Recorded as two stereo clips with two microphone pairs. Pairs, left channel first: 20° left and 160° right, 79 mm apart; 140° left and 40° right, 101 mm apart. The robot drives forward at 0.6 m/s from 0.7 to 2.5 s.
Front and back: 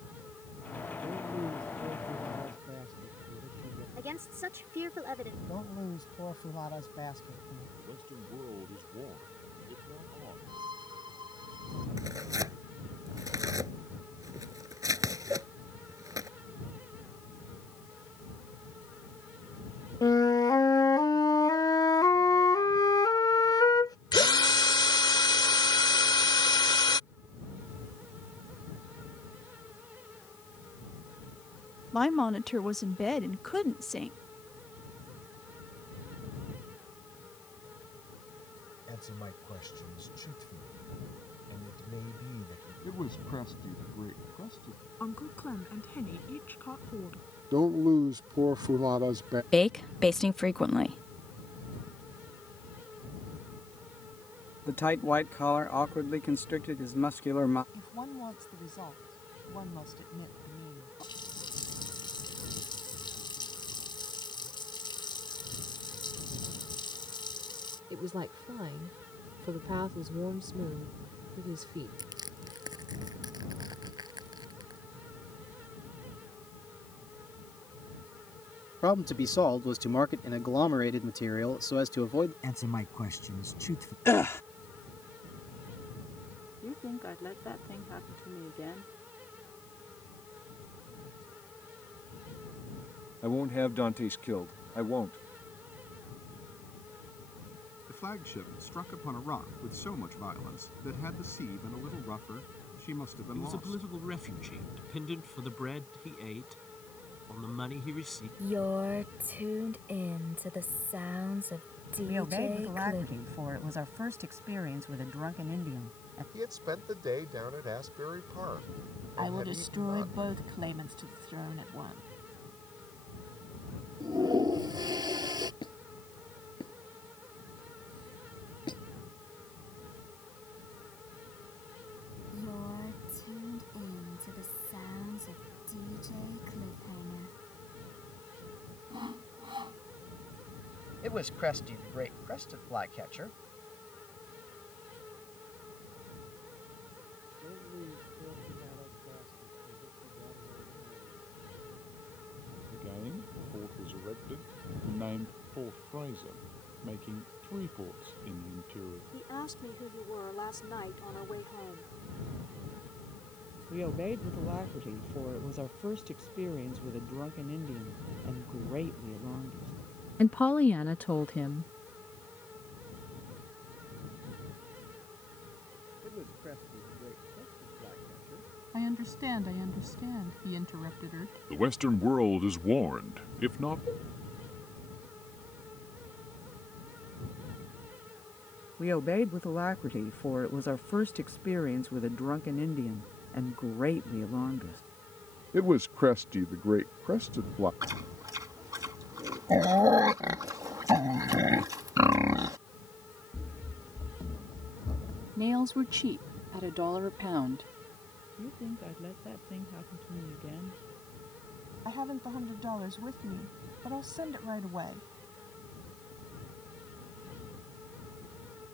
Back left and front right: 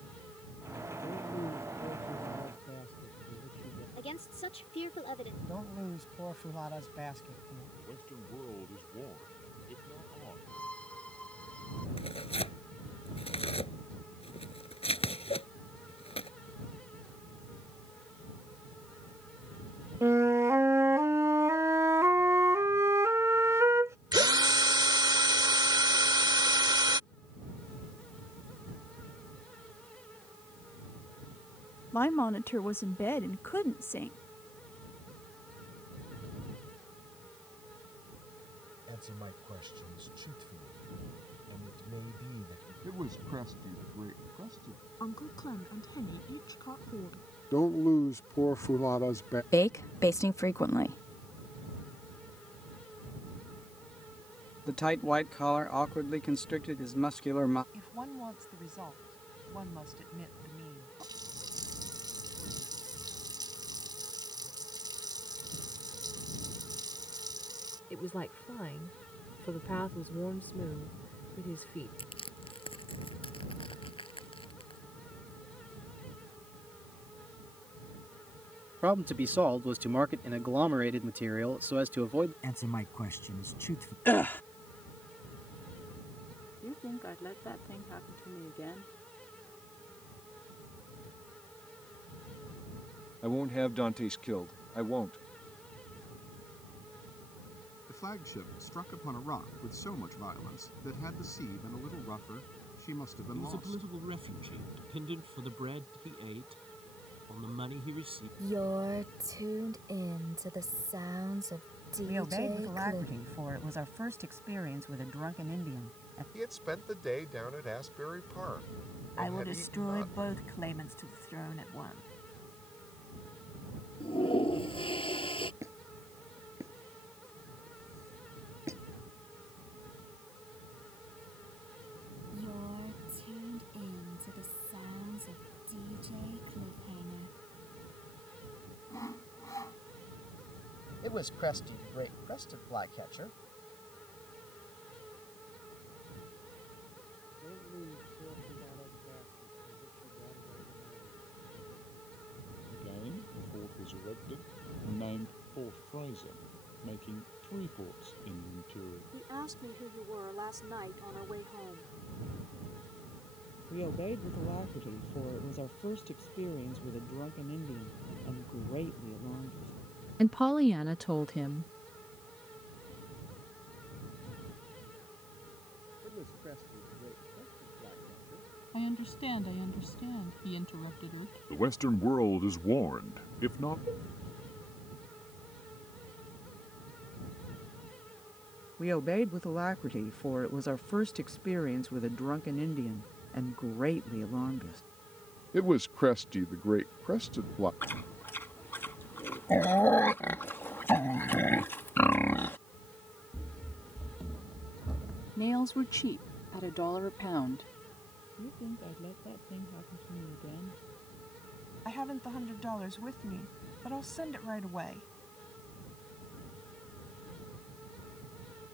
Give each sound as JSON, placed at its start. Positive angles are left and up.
{"t": 1.0, "sound": "a man speaking", "azimuth_deg": 165}
{"t": 4.0, "sound": "a woman speaking", "azimuth_deg": 145}
{"t": 5.5, "sound": "a man speaking", "azimuth_deg": 50}
{"t": 7.8, "sound": "a man speaking", "azimuth_deg": -145}
{"t": 10.5, "sound": "a violin", "azimuth_deg": -145}
{"t": 12.0, "sound": "tearing paper", "azimuth_deg": 160}
{"t": 15.3, "sound": "a cowbell", "azimuth_deg": 135}
{"t": 20.0, "sound": "a flute", "azimuth_deg": 15}
{"t": 24.1, "sound": "a drill", "azimuth_deg": 5}
{"t": 31.9, "sound": "a woman speaking", "azimuth_deg": 100}
{"t": 38.9, "sound": "a man speaking", "azimuth_deg": -5}
{"t": 42.8, "sound": "a man speaking", "azimuth_deg": 10}
{"t": 45.0, "sound": "a woman speaking", "azimuth_deg": 90}
{"t": 47.5, "sound": "a man speaking", "azimuth_deg": -165}
{"t": 49.5, "sound": "a woman speaking", "azimuth_deg": 100}
{"t": 54.7, "sound": "a man speaking", "azimuth_deg": 60}
{"t": 57.7, "sound": "a woman speaking", "azimuth_deg": 40}
{"t": 61.0, "sound": "a running tap", "azimuth_deg": 10}
{"t": 67.9, "sound": "a woman speaking", "azimuth_deg": -150}
{"t": 72.0, "sound": "crushing", "azimuth_deg": 170}
{"t": 78.8, "sound": "a man speaking", "azimuth_deg": 25}
{"t": 82.4, "sound": "a man speaking", "azimuth_deg": 75}
{"t": 84.0, "sound": "a gasp", "azimuth_deg": 70}
{"t": 86.6, "sound": "a woman speaking", "azimuth_deg": 75}
{"t": 93.2, "sound": "a man speaking", "azimuth_deg": 60}
{"t": 97.9, "sound": "a man speaking", "azimuth_deg": 80}
{"t": 103.3, "sound": "a man speaking", "azimuth_deg": -65}
{"t": 108.4, "sound": "a woman speaking", "azimuth_deg": -95}
{"t": 112.1, "sound": "a woman speaking", "azimuth_deg": -105}
{"t": 116.3, "sound": "a man speaking", "azimuth_deg": -130}
{"t": 119.2, "sound": "a woman speaking", "azimuth_deg": -155}
{"t": 124.0, "sound": "a toilet flushing", "azimuth_deg": 170}
{"t": 125.6, "sound": "a squeak", "azimuth_deg": 20}
{"t": 132.3, "sound": "a woman speaking", "azimuth_deg": -20}
{"t": 138.9, "sound": "sawing", "azimuth_deg": -165}
{"t": 141.0, "sound": "a man speaking", "azimuth_deg": 95}
{"t": 147.4, "sound": "a man speaking", "azimuth_deg": -150}
{"t": 152.7, "sound": "a man speaking", "azimuth_deg": 135}
{"t": 159.1, "sound": "a woman speaking", "azimuth_deg": 5}
{"t": 163.7, "sound": "a woman speaking", "azimuth_deg": 120}
{"t": 170.2, "sound": "a woman speaking", "azimuth_deg": 50}
{"t": 176.0, "sound": "a man speaking", "azimuth_deg": -95}
{"t": 178.7, "sound": "a woman speaking", "azimuth_deg": 155}
{"t": 181.5, "sound": "a man speaking", "azimuth_deg": 120}
{"t": 183.9, "sound": "a cowbell", "azimuth_deg": -20}
{"t": 188.8, "sound": "a woman speaking", "azimuth_deg": 55}
{"t": 195.5, "sound": "a man speaking", "azimuth_deg": -130}
{"t": 197.8, "sound": "chewing", "azimuth_deg": -160}
{"t": 203.3, "sound": "running footsteps", "azimuth_deg": 95}
{"t": 205.4, "sound": "a woman speaking", "azimuth_deg": -175}
{"t": 208.4, "sound": "a woman speaking", "azimuth_deg": 115}
{"t": 211.8, "sound": "a woman speaking", "azimuth_deg": -135}